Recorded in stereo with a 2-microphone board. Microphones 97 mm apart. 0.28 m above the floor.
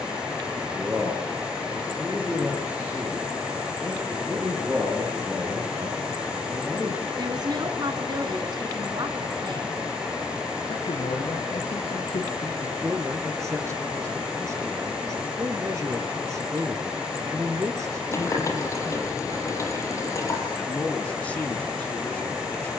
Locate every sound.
0.6 s a man speaking: 15° right (ahead or behind), 7.5 m
7.2 s a woman speaking: 45° right (ahead or behind), 3.5 m
10.7 s a man speaking: 70° left (ahead or behind), 5 m
12.6 s a man speaking: 30° right (ahead or behind), 4 m
18.1 s a running tap: 35° left (ahead or behind), 5.5 m
20.6 s a man speaking: 15° left (ahead or behind), 3 m